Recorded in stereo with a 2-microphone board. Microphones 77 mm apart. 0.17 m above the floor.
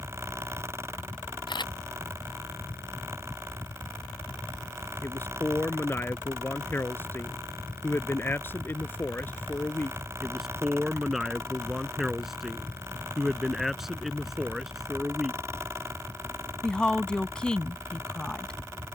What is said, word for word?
It was poor, maniacal von Harrelstein, who had been absent in the forest for a week. It was poor, maniacal von Harrelstein, who had been absent in the forest for a week. "Behold your king," he cried.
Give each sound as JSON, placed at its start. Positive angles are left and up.
{"t": 1.5, "sound": "a camera shutter", "side_deg": 80}
{"t": 5.0, "sound": "a man speaking", "side_deg": 25}
{"t": 10.2, "sound": "a man speaking", "side_deg": -5}
{"t": 16.6, "sound": "a woman speaking", "side_deg": 10}